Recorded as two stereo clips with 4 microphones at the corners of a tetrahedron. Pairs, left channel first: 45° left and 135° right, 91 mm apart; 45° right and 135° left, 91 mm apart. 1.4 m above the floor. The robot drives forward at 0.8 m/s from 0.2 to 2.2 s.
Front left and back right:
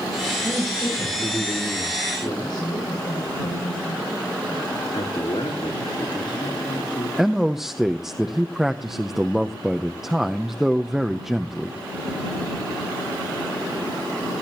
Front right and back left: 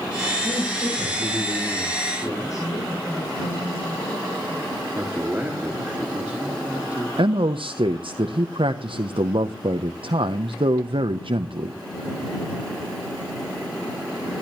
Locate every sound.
0.4 s a man speaking: 5° left, 7 m
2.5 s a woman speaking: 20° left, 8 m
4.9 s a man speaking: 60° left, 3.5 m
7.2 s a man speaking: 140° left, 0.7 m